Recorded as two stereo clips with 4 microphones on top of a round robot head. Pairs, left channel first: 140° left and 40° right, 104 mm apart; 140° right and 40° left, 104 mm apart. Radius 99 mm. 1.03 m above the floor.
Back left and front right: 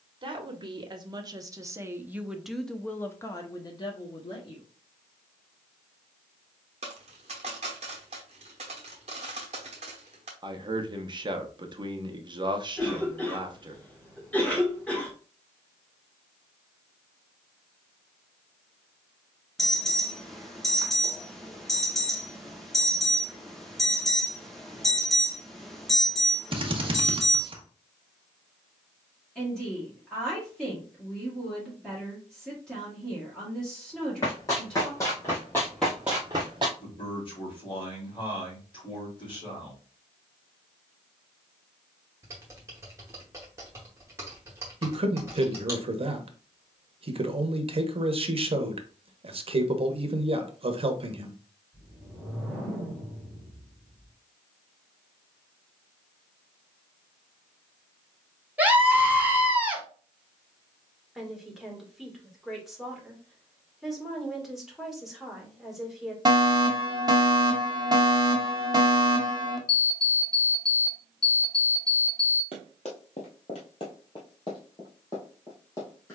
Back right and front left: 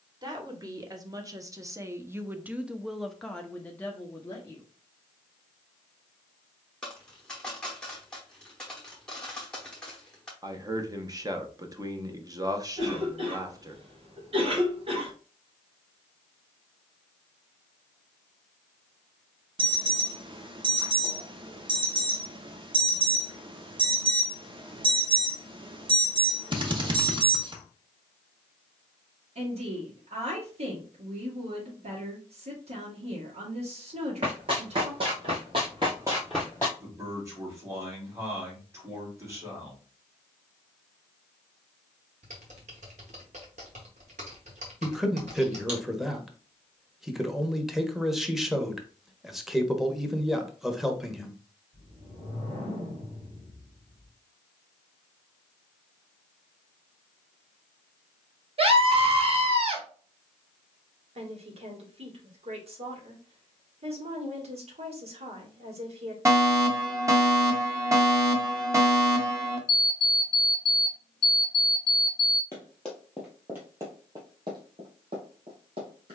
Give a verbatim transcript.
That would be as much as to say you would do the will of God when the devil would let you. I heard him shout between exhaustion and laughter. Indeed, I think we would better sit down here on this snowdrift and talk. The birds were flying high toward the south. He couldn't pity her for that. He could only take her as she showed, as capable even yet of helping him. And if he can defeat with great slaughter, this monument is twice as high as if he had...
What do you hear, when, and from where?
0.2 s a woman speaking: 5° right, 1.5 m; by 4.7 s 160° left, 1.3 m
6.8 s a dropped coin: 60° right, 0.7 m
10.4 s a man speaking: 10° right, 0.9 m
12.8 s a cough: 65° left, 1.7 m
19.6 s an alarm: 55° left, 1.1 m
26.5 s a drill: straight ahead, 1.1 m
29.4 s a woman speaking: 55° left, 1.9 m
34.2 s running footsteps: 80° left, 2.5 m; by 36.7 s 75° right, 1.2 m
36.8 s a man speaking: 100° left, 3 m
42.2 s typing on a keyboard: 25° left, 0.8 m
44.8 s a man speaking: 45° right, 1.0 m
51.7 s a whoosh: 75° left, 3 m
58.6 s a scream: 35° left, 1.6 m
61.1 s a woman speaking: 45° left, 1.9 m
66.2 s a fire alarm: 10° right, 1.5 m
69.7 s an alarm clock: straight behind, 0.6 m
72.5 s running footsteps: 160° left, 1.2 m; by 76.2 s 75° left, 2.5 m